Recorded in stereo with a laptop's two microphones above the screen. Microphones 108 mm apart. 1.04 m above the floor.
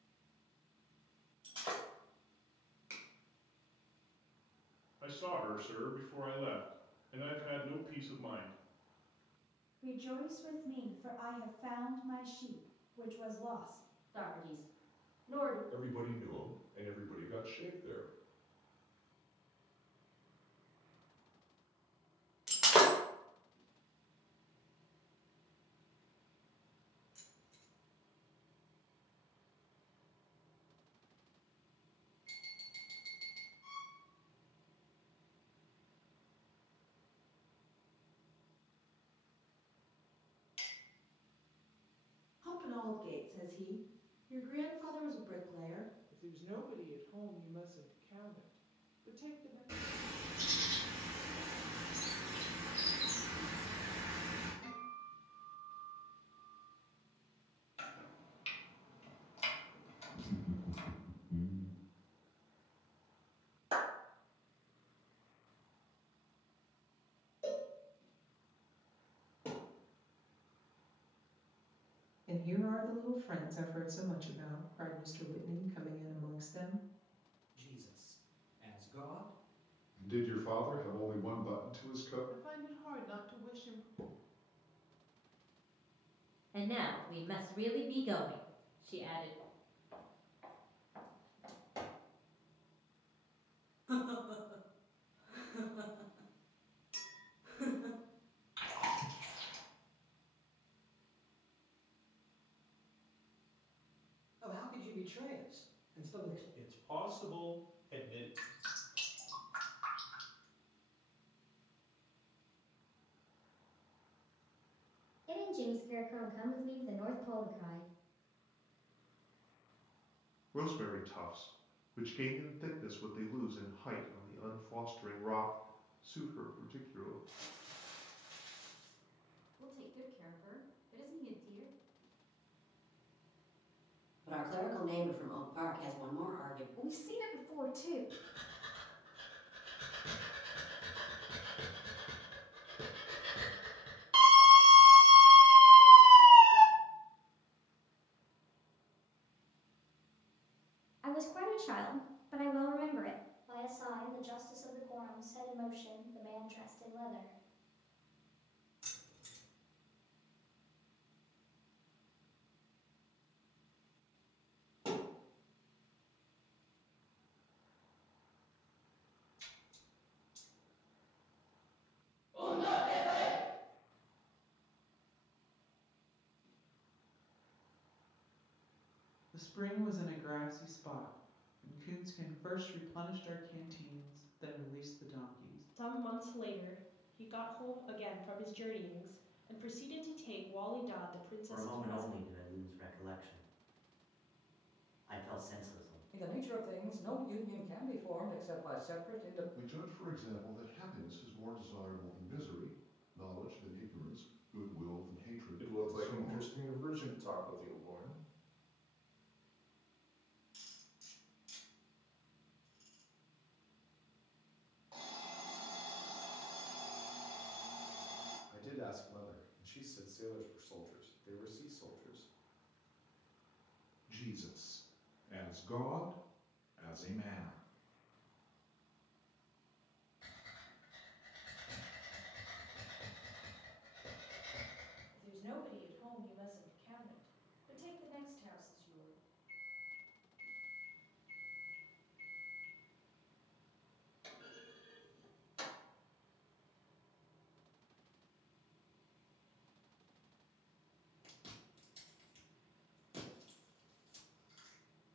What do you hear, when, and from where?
1.4 s breaking glass: 50° right (ahead or behind), 1.5 m
2.9 s a finger snap: 25° right (ahead or behind), 0.6 m
5.0 s a man speaking: 50° right (ahead or behind), 0.8 m
9.8 s a woman speaking: 35° right (ahead or behind), 1.6 m
14.1 s a man speaking: 40° right (ahead or behind), 1.5 m
15.7 s a man speaking: 70° right (ahead or behind), 1.2 m
22.5 s breaking glass: 5° right (ahead or behind), 0.5 m
27.1 s keys jangling: 70° right (ahead or behind), 0.7 m
32.3 s tapping: 40° left (ahead or behind), 1.2 m
33.6 s a violin: 35° right (ahead or behind), 0.9 m
40.6 s a clink: 65° left (ahead or behind), 0.7 m
42.4 s a woman speaking: 30° right (ahead or behind), 1.6 m
46.1 s a woman speaking: 60° right (ahead or behind), 0.5 m
49.7 s a bird: 30° right (ahead or behind), 1.4 m
54.6 s a guitar: 50° left (ahead or behind), 1.4 m
57.8 s chopping: 75° left (ahead or behind), 0.6 m
60.1 s laughter: 80° left, 0.9 m
63.7 s a clap: 60° right (ahead or behind), 1.3 m
67.4 s a cowbell: 25° left (ahead or behind), 0.9 m
69.5 s a thud: 15° left (ahead or behind), 1.3 m
72.3 s a woman speaking: 60° right (ahead or behind), 1.4 m
77.5 s a man speaking: 55° right (ahead or behind), 1.2 m
80.0 s a man speaking: 40° left (ahead or behind), 1.0 m
82.3 s a woman speaking: centre (ahead or behind), 0.7 m
84.0 s a thud: 70° right (ahead or behind), 1.5 m
86.5 s a woman speaking: 15° right (ahead or behind), 0.5 m
89.4 s footsteps: 25° left (ahead or behind), 1.3 m; by 91.9 s 40° right (ahead or behind), 1.3 m
93.9 s laughter: 20° right (ahead or behind), 1.1 m
96.9 s a clink: 55° left (ahead or behind), 0.7 m
98.6 s chewing: 35° right (ahead or behind), 1.6 m
104.4 s a man speaking: 50° right (ahead or behind), 1.2 m
106.5 s a man speaking: 60° right (ahead or behind), 1.4 m
108.3 s dripping: 10° right (ahead or behind), 0.8 m
115.3 s a woman speaking: 30° right (ahead or behind), 1.5 m
120.5 s a man speaking: 10° left (ahead or behind), 0.5 m
127.3 s crumpling: 35° right (ahead or behind), 1.4 m
129.6 s a woman speaking: 60° right (ahead or behind), 0.9 m
134.3 s a woman speaking: 60° right (ahead or behind), 1.3 m
136.8 s a woman speaking: 25° left (ahead or behind), 0.7 m
138.1 s breathing: 65° right (ahead or behind), 0.5 m
144.1 s a scream: 55° right (ahead or behind), 0.7 m
151.0 s a woman speaking: 10° left (ahead or behind), 0.7 m
153.5 s a woman speaking: 30° right (ahead or behind), 1.3 m
158.8 s keys jangling: 60° right (ahead or behind), 1.3 m
164.8 s a thud: 55° right (ahead or behind), 1.1 m
169.4 s a splash: 25° right (ahead or behind), 1.2 m
172.3 s a shout: centre (ahead or behind), 1.0 m
179.3 s a woman speaking: 35° left (ahead or behind), 0.5 m
185.8 s a woman speaking: 75° left (ahead or behind), 0.5 m
191.5 s a man speaking: 20° right (ahead or behind), 1.5 m
196.1 s a man speaking: 30° left (ahead or behind), 0.6 m
199.5 s a man speaking: 40° right (ahead or behind), 1.5 m
205.6 s a man speaking: 70° right (ahead or behind), 1.3 m
210.5 s cutlery clinking: 80° right, 1.2 m
214.9 s an alarm clock: 50° right (ahead or behind), 0.7 m
218.5 s a man speaking: 40° left (ahead or behind), 0.6 m
224.1 s a man speaking: 20° left (ahead or behind), 0.5 m
230.2 s breathing: 45° left (ahead or behind), 1.0 m
235.1 s a woman speaking: 60° right (ahead or behind), 1.1 m
239.5 s a microwave: 80° right, 0.9 m
244.2 s a clunk: 60° right (ahead or behind), 1.4 m
251.2 s chewing: 65° right (ahead or behind), 1.0 m